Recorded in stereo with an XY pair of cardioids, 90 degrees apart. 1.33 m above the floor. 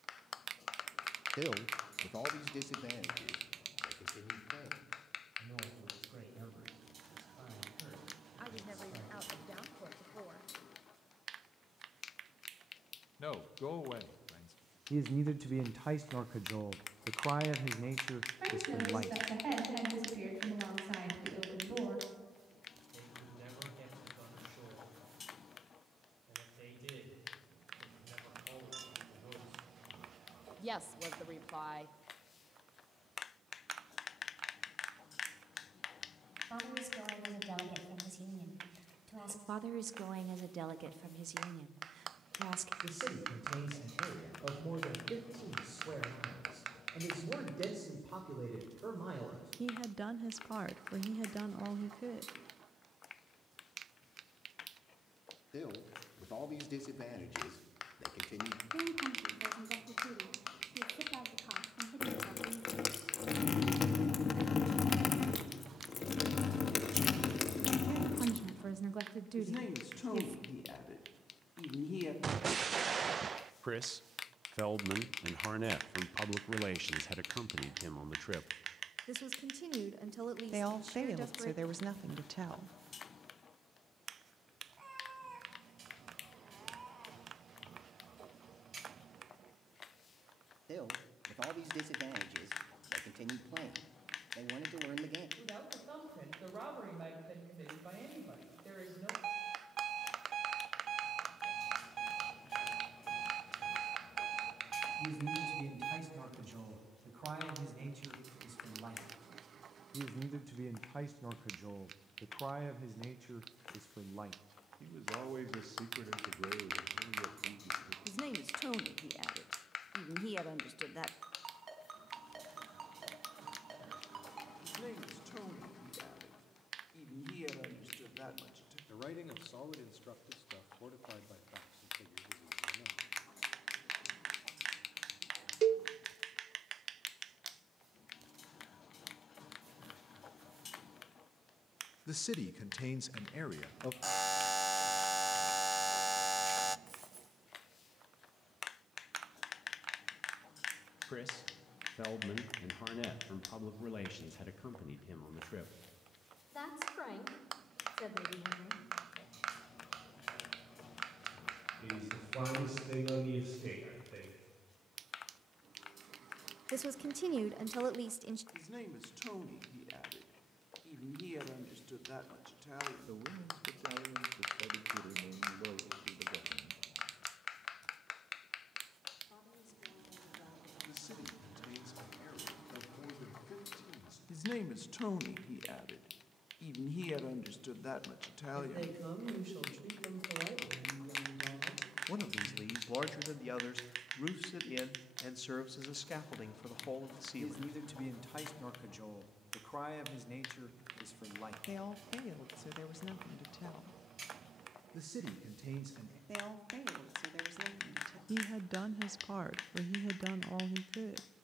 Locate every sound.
1.4 s a man speaking: 15° right, 0.8 m; by 4.9 s 50° left, 4 m
5.4 s a man speaking: 60° right, 7.5 m
8.4 s a woman speaking: 5° right, 1.7 m
13.2 s a man speaking: 55° left, 1.4 m
14.9 s a man speaking: 30° right, 0.9 m
18.4 s a woman speaking: 55° right, 9 m
22.9 s a man speaking: 70° right, 6 m
28.7 s a clink: 35° right, 1.2 m
30.6 s a woman speaking: 5° right, 1.5 m
36.5 s a woman speaking: 20° right, 9 m
39.5 s a woman speaking: 70° right, 1.6 m
42.8 s a man speaking: 40° right, 4.5 m
49.6 s a woman speaking: 30° right, 1.1 m
55.5 s a man speaking: 50° left, 3 m
58.7 s a woman speaking: 30° right, 2.5 m
62.0 s dripping: 50° left, 2 m
67.9 s a woman speaking: 55° right, 2 m
69.4 s a woman speaking: 50° left, 2.5 m
72.2 s an explosion: 45° right, 0.7 m
73.6 s a man speaking: 30° right, 0.8 m
79.1 s a woman speaking: 55° right, 1.6 m
80.5 s a woman speaking: 50° right, 0.9 m
84.7 s a cat meowing: 30° right, 5 m
90.7 s a man speaking: 60° right, 2.0 m
95.4 s a woman speaking: 40° right, 5.5 m
99.2 s an alarm clock: 65° right, 1.2 m
105.0 s a man speaking: 50° right, 9.5 m
109.9 s a man speaking: 20° right, 1.3 m
114.8 s a man speaking: 55° right, 1.8 m
118.0 s a woman speaking: 10° left, 1.4 m
121.2 s a ringtone: 45° right, 5.5 m
124.6 s a woman speaking: 20° left, 4.5 m
128.9 s a man speaking: 65° left, 2 m
135.6 s a cowbell: 60° right, 0.6 m
142.1 s a man speaking: 35° left, 1.1 m
144.0 s a buzzer: 5° right, 0.6 m
146.9 s a dropped coin: 30° right, 9.5 m
151.1 s a man speaking: 50° left, 1.8 m
156.5 s a woman speaking: 45° left, 4.5 m
161.8 s a man speaking: 50° right, 6 m
166.7 s a woman speaking: 40° right, 0.9 m
168.5 s a woman speaking: 5° left, 3 m
173.1 s a man speaking: 70° right, 1.7 m
179.3 s a woman speaking: 70° left, 4.5 m
180.9 s a man speaking: 65° left, 3.5 m
184.3 s a woman speaking: 40° left, 2.0 m
188.6 s a woman speaking: 55° right, 6.5 m
192.1 s a man speaking: 40° left, 1.9 m
197.4 s a man speaking: 15° left, 3 m
201.7 s a woman speaking: 55° left, 1.3 m
204.9 s a man speaking: 65° right, 1.6 m
206.3 s a woman speaking: 45° right, 3 m
208.3 s a woman speaking: 25° right, 0.8 m